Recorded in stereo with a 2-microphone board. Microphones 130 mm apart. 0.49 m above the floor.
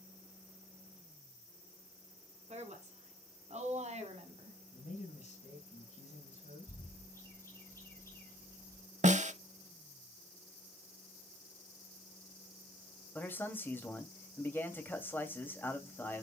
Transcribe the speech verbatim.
Where was I? Oh, I remember. You made a mistake in accusing this host. But her son seized one and began to cut slices out of the thigh of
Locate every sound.
2.5 s a woman speaking: 70° right (ahead or behind), 4 m
4.7 s a man speaking: 70° left (ahead or behind), 4 m
6.7 s a bird: 20° left (ahead or behind), 2.5 m
9.0 s a snare drum: 80° right, 0.9 m
13.2 s a man speaking: 15° left (ahead or behind), 2.5 m